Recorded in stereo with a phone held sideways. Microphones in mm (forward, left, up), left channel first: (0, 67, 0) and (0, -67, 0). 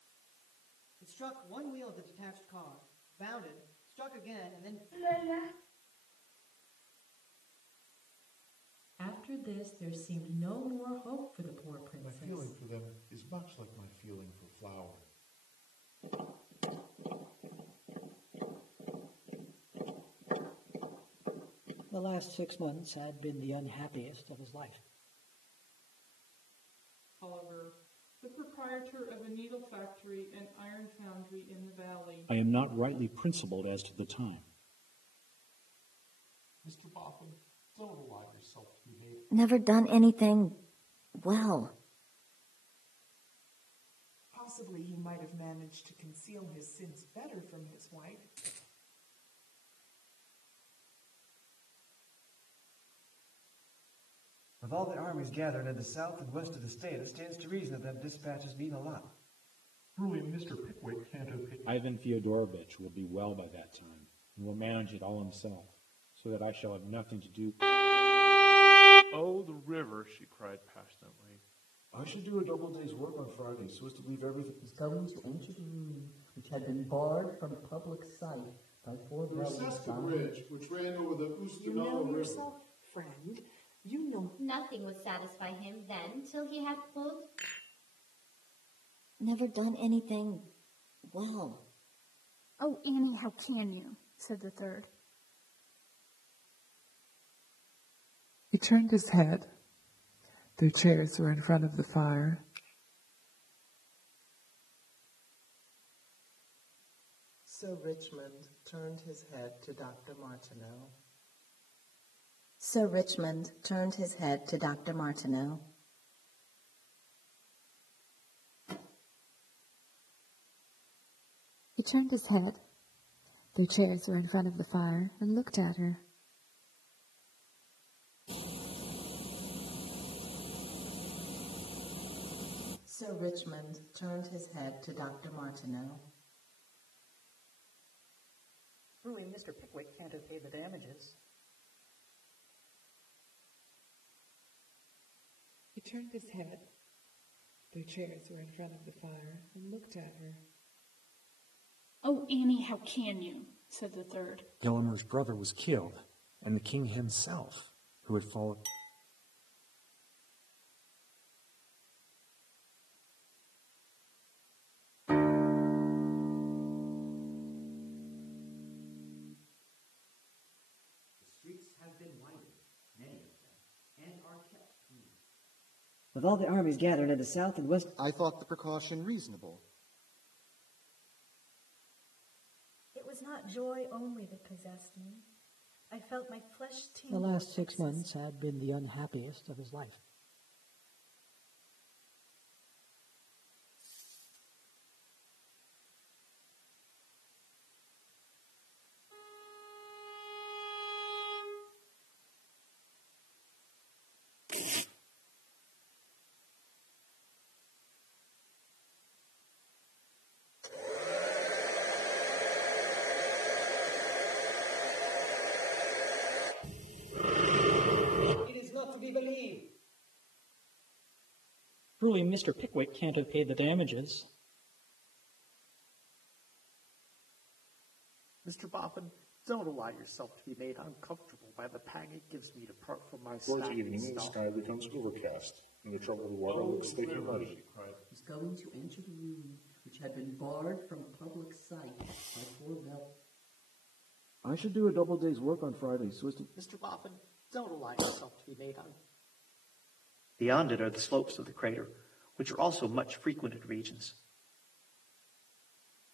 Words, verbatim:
It struck one wheel of the detached car, bounded, struck again, and then... After this, there seemed no more hope for the poor princess. My feeling for them is much like my feeling for Flower. The last six months had been the unhappiest of his life. Oliver, the proprietor of a needle factory and iron foundry in the valley. I am not rightly principled as to the time. Mister Boffin, don't allow yourself to behave. Never done anything well. Possibly he might have managed to conceal his sins better from his wife. Of all the armies gathered at the south and west of the state, it stands to reason that them dispatches mean a lot. Truly, Mister Pickwick can't have picked... Ivan Fyodorovich will be well by that time, and will manage it all himself, so that I shall have nothing to do... Oh, the river, she cried passionately. I should do a double day's work on Friday, so as to leave everything... Going to ancient ruins, which had been barred from public sight by four brothers... The Reseska Bridge, which ran over the Ustanova River. You know yourself, friend... You know. Nothing would satisfy him then till he had pulled. Never done anything well. Oh, Annie, how can you? Said the third. He turned his head. Their chairs were in front of the fire. Sir Richmond turned his head to Doctor Martineau. Sir Richmond turned his head to Doctor Martineau. He turned his head. Their chairs were in front of the fire, and looked at her. Sir Richmond turned his head to Doctor Martineau. Truly, Mister Pickwick can't have paid the damages. He turned his head. Their chairs were in front of the fire, and looked at her. Oh, Annie, how can you? Said the third. Eleanor's brother was killed, and the king himself, who had followed... The streets have been widened, many of them, and are kept clean. With all the armies gathered at the south and west... I thought the precaution reasonable. It was not joy only that possessed me. I felt my flesh tingle. The last six months had been the unhappiest of his life. Truly, Mister Pickwick can't have paid the damages. Mister Boffin, don't allow yourself to be made uncomfortable by the pang it gives me to part from my staff. Towards evening, the sky becomes overcast, and the troubled water oh, looks thick and muddy. He's going to enter the room, which had been barred from public sight by four bells. I should do a double day's work on Friday, so as to... Mister Boffin, don't allow yourself to be made uncomfortable. Beyond it are the slopes of the crater, which are also much frequented regions.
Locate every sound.
1.0 s a man speaking: 50° left (ahead or behind), 5 m; by 4.8 s 75° left (ahead or behind), 4.5 m
4.9 s a child speaking: 70° left (ahead or behind), 3.5 m
9.0 s a woman speaking: 10° left (ahead or behind), 9 m
12.0 s a man speaking: 65° left (ahead or behind), 4.5 m
16.0 s tapping: 70° right (ahead or behind), 2.5 m
21.9 s a man speaking: 50° left (ahead or behind), 1.2 m
27.2 s a woman speaking: 55° left (ahead or behind), 7.5 m
32.3 s a man speaking: 55° right (ahead or behind), 1.0 m
36.6 s a man speaking: 45° left (ahead or behind), 5.5 m
39.3 s a woman speaking: 10° right (ahead or behind), 0.8 m
44.3 s a woman speaking: 75° left (ahead or behind), 6 m
48.4 s a rattle: 5° left (ahead or behind), 3.5 m
54.6 s a man speaking: 15° right (ahead or behind), 4.5 m
60.0 s a man speaking: centre (ahead or behind), 6 m
61.7 s a man speaking: 60° right (ahead or behind), 0.8 m
67.6 s a violin: 5° left (ahead or behind), 0.5 m
69.1 s a man speaking: 5° right (ahead or behind), 1.1 m
71.9 s a man speaking: 60° left (ahead or behind), 4.5 m
74.6 s a woman speaking: 30° left (ahead or behind), 3.5 m
79.3 s a man speaking: 65° left (ahead or behind), 9 m
81.6 s a woman speaking: 60° left (ahead or behind), 3 m
84.4 s a woman speaking: 55° left (ahead or behind), 5.5 m
87.4 s a rattle: 15° left (ahead or behind), 1.4 m
89.2 s a woman speaking: 50° right (ahead or behind), 1.4 m
92.6 s a woman speaking: 20° left (ahead or behind), 0.9 m
98.5 s a woman speaking: 25° left (ahead or behind), 0.8 m
102.5 s a finger snap: 35° left (ahead or behind), 3.5 m
107.5 s a woman speaking: 20° left (ahead or behind), 3.5 m
112.6 s a woman speaking: 25° left (ahead or behind), 1.2 m
118.7 s a microwave: 15° right (ahead or behind), 1.9 m
121.8 s a woman speaking: 30° left (ahead or behind), 0.5 m
128.3 s a hiss: 45° left (ahead or behind), 0.8 m
132.9 s a woman speaking: 25° left (ahead or behind), 6.5 m
139.0 s a man speaking: 20° right (ahead or behind), 1.8 m
145.8 s a woman speaking: 75° right (ahead or behind), 2.5 m
152.0 s a woman speaking: 50° left (ahead or behind), 2 m
154.6 s a man speaking: 35° right (ahead or behind), 0.9 m
158.7 s a clink: 40° right (ahead or behind), 2.5 m
165.1 s a guitar: 10° right (ahead or behind), 2 m
171.2 s a man speaking: 75° left (ahead or behind), 8.5 m
176.2 s a man speaking: 60° left (ahead or behind), 1.0 m
178.0 s a man speaking: 30° right (ahead or behind), 1.0 m
182.9 s a woman speaking: 10° left (ahead or behind), 3.5 m
187.1 s a man speaking: 35° right (ahead or behind), 0.5 m
193.8 s a dropped coin: 30° left (ahead or behind), 7 m
199.1 s a violin: 35° left (ahead or behind), 4 m
204.5 s tearing paper: 70° right (ahead or behind), 0.6 m
210.6 s a hair dryer: 20° left (ahead or behind), 3 m
216.6 s breathing: 60° right (ahead or behind), 3 m
218.4 s a man speaking: 45° left (ahead or behind), 4.5 m
222.0 s a man speaking: 50° right (ahead or behind), 1.1 m
228.4 s a man speaking: 20° right (ahead or behind), 1.6 m
233.5 s a man speaking: 70° right (ahead or behind), 3 m
236.5 s a man speaking: 70° left (ahead or behind), 5.5 m
238.1 s a woman speaking: 25° left (ahead or behind), 8.5 m
242.0 s a hiss: 60° left (ahead or behind), 8 m
244.4 s a man speaking: 30° right (ahead or behind), 1.1 m
246.6 s a man speaking: 30° left (ahead or behind), 2.5 m
248.0 s a gunshot: 35° right (ahead or behind), 0.6 m
250.4 s a man speaking: 10° left (ahead or behind), 1.9 m